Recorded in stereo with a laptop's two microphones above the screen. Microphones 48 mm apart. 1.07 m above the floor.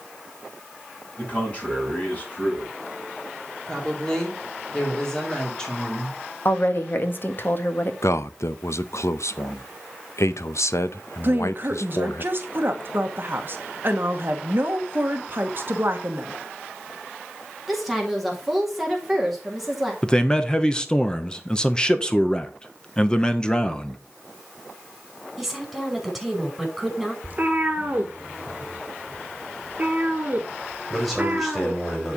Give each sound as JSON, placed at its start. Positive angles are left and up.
{"t": 1.2, "sound": "a man speaking", "side_deg": 25, "distance_m": 6.5}
{"t": 3.7, "sound": "a woman speaking", "side_deg": 15, "distance_m": 2.5}
{"t": 6.5, "sound": "a woman speaking", "side_deg": 50, "distance_m": 1.4}
{"t": 8.0, "sound": "a man speaking", "side_deg": 80, "distance_m": 0.6}
{"t": 11.2, "sound": "a woman speaking", "side_deg": -45, "distance_m": 1.1}
{"t": 17.7, "sound": "a woman speaking", "side_deg": -5, "distance_m": 2.0}
{"t": 20.0, "sound": "a man speaking", "side_deg": 20, "distance_m": 0.7}
{"t": 25.4, "sound": "a woman speaking", "side_deg": 0, "distance_m": 5.5}
{"t": 27.2, "sound": "a cat meowing", "side_deg": -35, "distance_m": 1.4}
{"t": 30.9, "sound": "a man speaking", "side_deg": 0, "distance_m": 4.5}